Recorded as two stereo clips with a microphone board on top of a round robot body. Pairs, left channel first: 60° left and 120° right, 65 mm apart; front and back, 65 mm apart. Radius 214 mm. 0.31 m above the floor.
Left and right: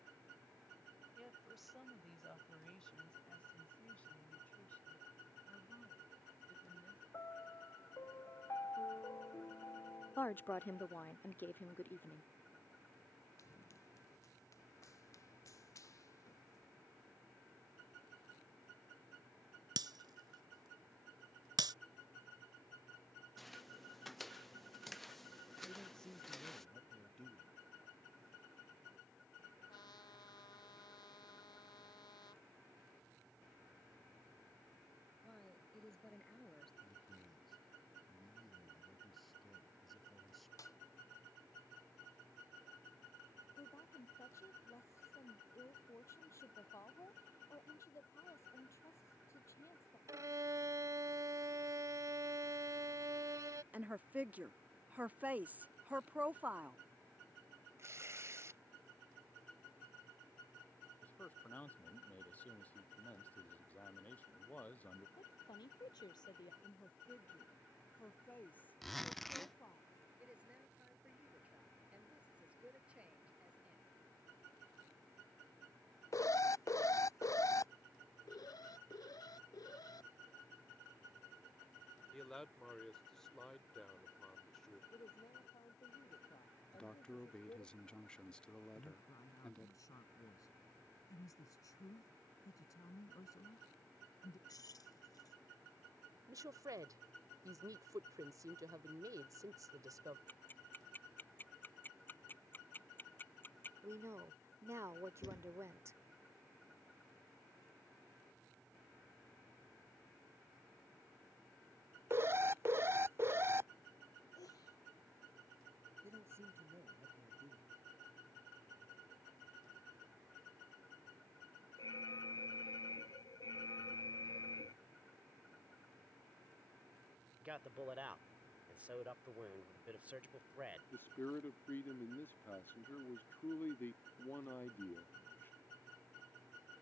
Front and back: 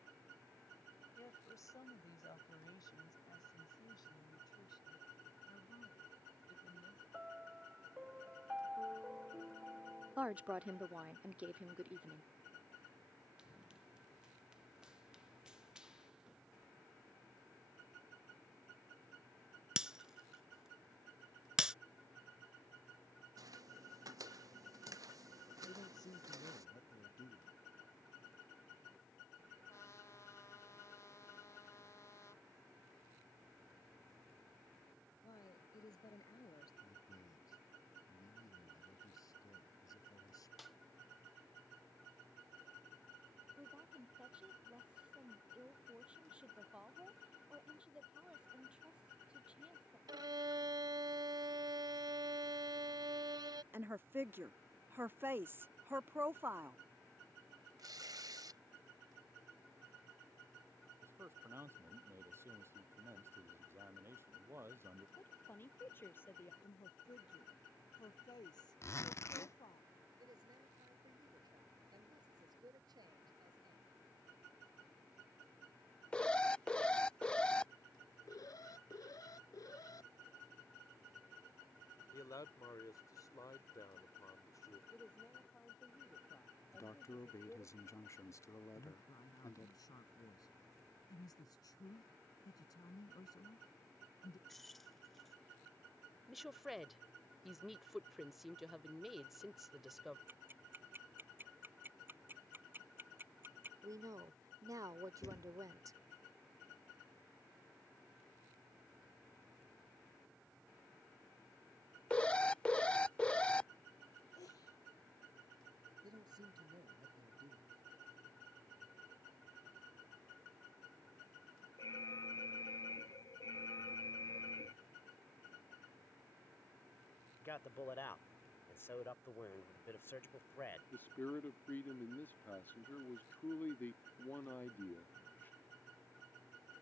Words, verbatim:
Therefore, some of these operations have some fusion in nutrition or bonding with the milk. Large brought him the wine and gave him good evening. They don't seem to know what they're doing. Why, it is but an hour. Like days, reeling at every step as if I was... Go back and fetch it, lest some ill fortune should befall her, or enter the palace and trust to chance that... And her figure, her face, her profile. His first pronouncement, made as soon as he commenced his examination, was under... What funny creature, said the... In her figure, her face, her profile. It is now time for you to try, and this is as good a change as any. He allowed Marius to slide down upon the shore. It is now time for you to try. The doctor obeyed his injunctions to the letter. He cried out in a sharp voice, "And is this truth that you tell me, Ursula? And Monsieur Fred, these neat footprints seem to have been made since the discovery. We know now what you underwent. They don't seem to know what they're doing. Got the bullet out and sewed up the wound with a bit of surgical thread. The spirit of freedom in this passenger was truly the one idea notion.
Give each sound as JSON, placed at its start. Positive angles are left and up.
{"t": 1.1, "sound": "a woman speaking", "azimuth_deg": -40}
{"t": 7.1, "sound": "a piano", "azimuth_deg": 105}
{"t": 10.2, "sound": "a woman speaking", "azimuth_deg": 115}
{"t": 13.4, "sound": "running footsteps", "azimuth_deg": 105}
{"t": 19.8, "sound": "breaking glass", "azimuth_deg": -100}
{"t": 23.4, "sound": "footsteps", "azimuth_deg": 150}
{"t": 25.7, "sound": "a man speaking", "azimuth_deg": -20}
{"t": 29.7, "sound": "a trumpet", "azimuth_deg": 50}
{"t": 35.2, "sound": "a woman speaking", "azimuth_deg": -25}
{"t": 36.8, "sound": "a man speaking", "azimuth_deg": -30}
{"t": 40.6, "sound": "a snare drum", "azimuth_deg": 95}
{"t": 43.5, "sound": "a woman speaking", "azimuth_deg": 105}
{"t": 50.1, "sound": "a violin", "azimuth_deg": -160}
{"t": 53.7, "sound": "a woman speaking", "azimuth_deg": -165}
{"t": 57.8, "sound": "tearing paper", "azimuth_deg": -165}
{"t": 61.0, "sound": "a man speaking", "azimuth_deg": 130}
{"t": 65.2, "sound": "a woman speaking", "azimuth_deg": 60}
{"t": 66.6, "sound": "a woman speaking", "azimuth_deg": -5}
{"t": 68.8, "sound": "a zipper", "azimuth_deg": -25}
{"t": 70.2, "sound": "a woman speaking", "azimuth_deg": 170}
{"t": 76.1, "sound": "an alarm", "azimuth_deg": 70}
{"t": 78.3, "sound": "an alarm", "azimuth_deg": 35}
{"t": 82.1, "sound": "a man speaking", "azimuth_deg": -20}
{"t": 84.9, "sound": "a woman speaking", "azimuth_deg": 75}
{"t": 86.7, "sound": "a man speaking", "azimuth_deg": -15}
{"t": 88.8, "sound": "a man speaking", "azimuth_deg": 25}
{"t": 94.5, "sound": "keys jangling", "azimuth_deg": 90}
{"t": 96.3, "sound": "a woman speaking", "azimuth_deg": -95}
{"t": 100.3, "sound": "ticking", "azimuth_deg": 120}
{"t": 103.8, "sound": "a woman speaking", "azimuth_deg": -160}
{"t": 105.2, "sound": "a thud", "azimuth_deg": 45}
{"t": 112.1, "sound": "an alarm", "azimuth_deg": -70}
{"t": 114.3, "sound": "a sneeze", "azimuth_deg": 30}
{"t": 116.0, "sound": "a man speaking", "azimuth_deg": -170}
{"t": 121.8, "sound": "an alarm", "azimuth_deg": 35}
{"t": 127.4, "sound": "a man speaking", "azimuth_deg": -50}
{"t": 130.9, "sound": "a man speaking", "azimuth_deg": 35}